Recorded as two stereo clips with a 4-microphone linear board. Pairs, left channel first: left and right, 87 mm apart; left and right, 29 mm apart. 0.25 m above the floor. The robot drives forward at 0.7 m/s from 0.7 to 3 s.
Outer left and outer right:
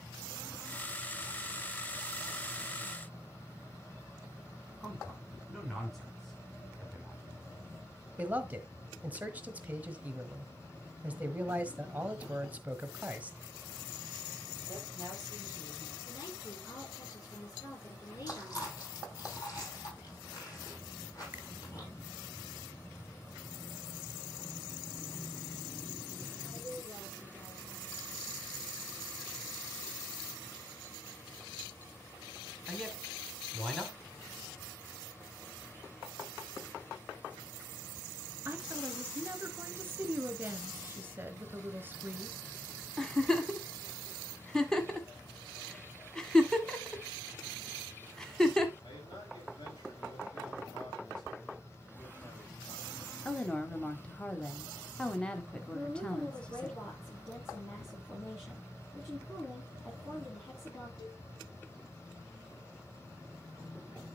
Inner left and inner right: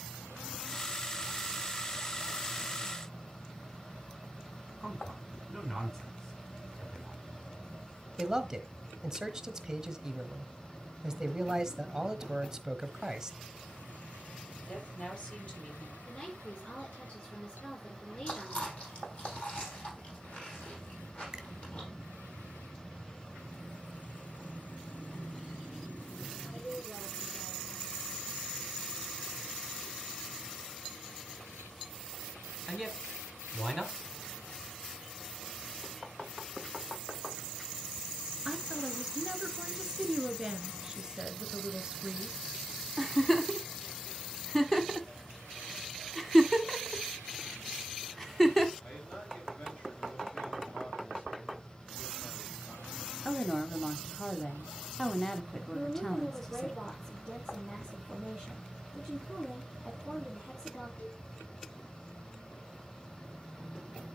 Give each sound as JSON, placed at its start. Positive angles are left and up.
{"t": 4.8, "sound": "a man speaking", "side_deg": 5, "distance_m": 2.0}
{"t": 8.2, "sound": "a man speaking", "side_deg": -15, "distance_m": 1.2}
{"t": 14.7, "sound": "a woman speaking", "side_deg": 45, "distance_m": 6.0}
{"t": 16.1, "sound": "a woman speaking", "side_deg": 45, "distance_m": 7.0}
{"t": 18.3, "sound": "chewing", "side_deg": 40, "distance_m": 5.5}
{"t": 21.3, "sound": "a finger snap", "side_deg": -20, "distance_m": 1.5}
{"t": 26.4, "sound": "a woman speaking", "side_deg": 20, "distance_m": 7.0}
{"t": 32.7, "sound": "a man speaking", "side_deg": 10, "distance_m": 2.0}
{"t": 38.5, "sound": "a woman speaking", "side_deg": -25, "distance_m": 1.4}
{"t": 43.0, "sound": "a giggle", "side_deg": 5, "distance_m": 1.1}
{"t": 48.8, "sound": "a man speaking", "side_deg": 60, "distance_m": 4.5}
{"t": 53.2, "sound": "a woman speaking", "side_deg": 10, "distance_m": 1.0}
{"t": 55.7, "sound": "a woman speaking", "side_deg": 30, "distance_m": 2.5}
{"t": 61.0, "sound": "a cowbell", "side_deg": 55, "distance_m": 1.7}